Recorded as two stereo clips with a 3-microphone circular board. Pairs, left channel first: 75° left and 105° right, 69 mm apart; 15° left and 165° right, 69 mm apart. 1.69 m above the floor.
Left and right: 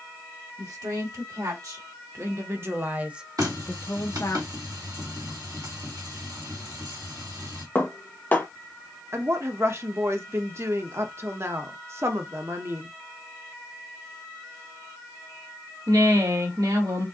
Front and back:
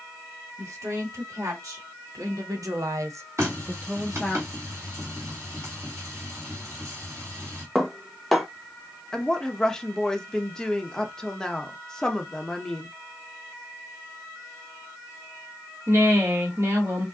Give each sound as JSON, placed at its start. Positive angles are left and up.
{"t": 0.6, "sound": "a woman speaking", "azimuth_deg": -125, "distance_m": 2.5}
{"t": 3.4, "sound": "a running tap", "azimuth_deg": -120, "distance_m": 2.5}
{"t": 7.8, "sound": "dishes clattering", "azimuth_deg": 105, "distance_m": 1.0}
{"t": 9.1, "sound": "a woman speaking", "azimuth_deg": -60, "distance_m": 0.9}
{"t": 15.9, "sound": "a woman speaking", "azimuth_deg": -120, "distance_m": 2.5}